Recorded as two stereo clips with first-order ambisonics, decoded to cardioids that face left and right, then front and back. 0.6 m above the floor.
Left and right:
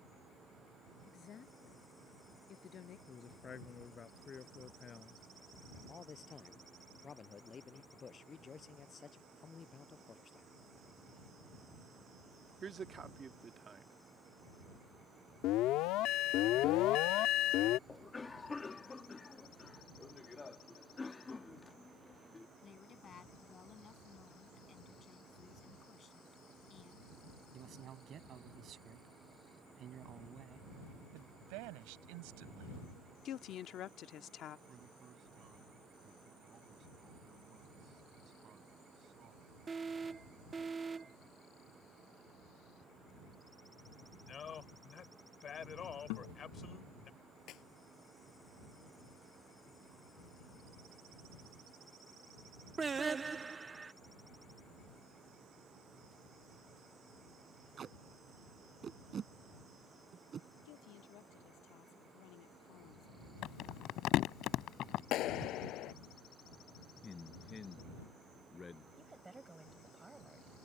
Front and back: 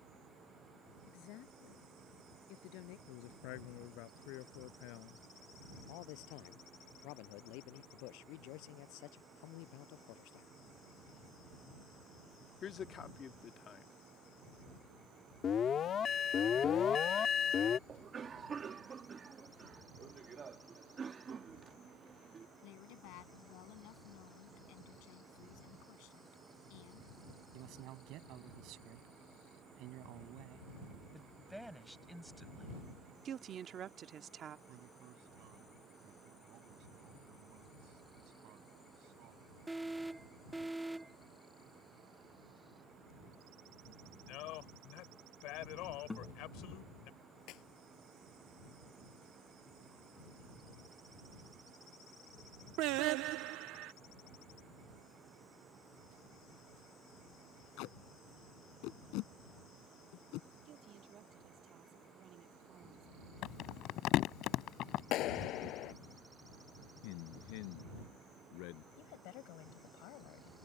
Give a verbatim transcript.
Exactly. If the donation... It was a fragment of about three or four pounds. All this time, Robin Hood lay beneath the bush, rejoicing at such comely bounty for her stock. Here's a copy of the time. Larry the Bat, well enough known and entertained foods and questioned, and... You must now get out of the script in your own way. It vanished instantly. Guilty interrupted his tap. No, not bad at all for absolute... Guilty interrupted his task of running at the farms. Hin, hin, red. You had better go into the parlor.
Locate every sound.
1.1 s a woman speaking: 30° left
3.1 s a man speaking: 20° left
5.9 s a man speaking: 20° left
12.6 s a man speaking: 40° right
15.4 s an alarm: 60° left
17.9 s a cough: 155° left
22.6 s a woman speaking: 20° left
27.5 s a man speaking: 145° right
31.1 s a woman speaking: 90° right
33.2 s a woman speaking: 130° left
34.7 s a man speaking: 145° right
39.7 s an alarm: 110° right
44.2 s a man speaking: 25° left
46.1 s a guitar: 80° left
47.5 s a clap: 40° left
52.8 s singing: 160° right
57.8 s tape being pulled: 25° right
60.6 s a woman speaking: 125° left
63.4 s crumpling: 45° left
65.1 s a clap: 45° left
67.0 s a man speaking: 15° left
69.0 s a woman speaking: 10° right